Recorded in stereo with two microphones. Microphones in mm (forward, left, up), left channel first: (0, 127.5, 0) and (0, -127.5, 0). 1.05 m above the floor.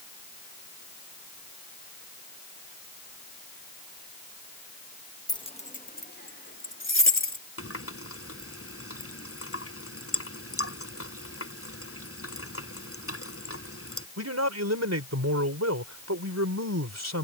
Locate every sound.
5.3 s keys jangling: 15° left (ahead or behind); by 7.4 s 55° left (ahead or behind)
7.6 s a running tap: 60° left (ahead or behind)
14.2 s a man speaking: 85° right